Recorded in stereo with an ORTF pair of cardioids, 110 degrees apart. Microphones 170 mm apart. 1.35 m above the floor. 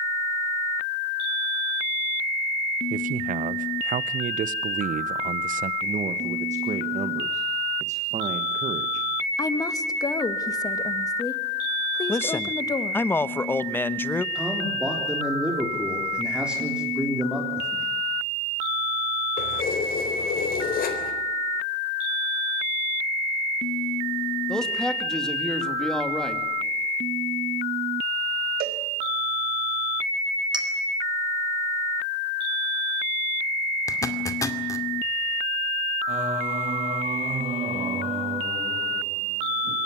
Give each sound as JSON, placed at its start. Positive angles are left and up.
{"t": 2.9, "sound": "a man speaking", "azimuth_deg": -50, "distance_m": 0.8}
{"t": 5.8, "sound": "a man speaking", "azimuth_deg": -40, "distance_m": 1.5}
{"t": 9.4, "sound": "a woman speaking", "azimuth_deg": 20, "distance_m": 1.9}
{"t": 12.1, "sound": "a man speaking", "azimuth_deg": 10, "distance_m": 1.0}
{"t": 14.3, "sound": "a man speaking", "azimuth_deg": -5, "distance_m": 4.0}
{"t": 19.4, "sound": "keys jangling", "azimuth_deg": 55, "distance_m": 3.5}
{"t": 24.5, "sound": "a man speaking", "azimuth_deg": 5, "distance_m": 3.0}
{"t": 28.6, "sound": "a cowbell", "azimuth_deg": -60, "distance_m": 4.0}
{"t": 30.5, "sound": "a clink", "azimuth_deg": -25, "distance_m": 4.0}
{"t": 33.9, "sound": "a zipper", "azimuth_deg": 20, "distance_m": 2.0}
{"t": 36.1, "sound": "singing", "azimuth_deg": -45, "distance_m": 3.5}